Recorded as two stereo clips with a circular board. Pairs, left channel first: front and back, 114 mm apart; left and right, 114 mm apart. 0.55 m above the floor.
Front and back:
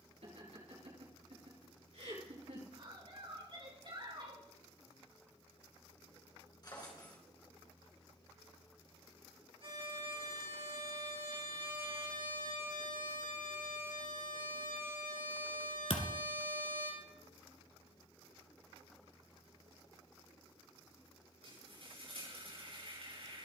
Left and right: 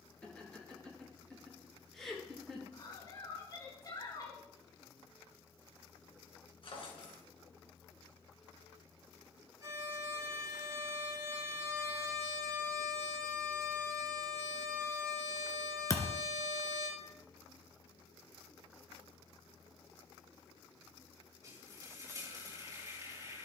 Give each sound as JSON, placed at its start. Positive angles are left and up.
{"t": 0.2, "sound": "laughter", "azimuth_deg": 170, "distance_m": 7.0}
{"t": 2.7, "sound": "a woman speaking", "azimuth_deg": 150, "distance_m": 6.0}
{"t": 6.6, "sound": "a drawer", "azimuth_deg": 50, "distance_m": 3.5}
{"t": 9.6, "sound": "a violin", "azimuth_deg": -150, "distance_m": 5.0}
{"t": 15.9, "sound": "a thud", "azimuth_deg": 30, "distance_m": 1.7}
{"t": 21.4, "sound": "frying", "azimuth_deg": -150, "distance_m": 8.0}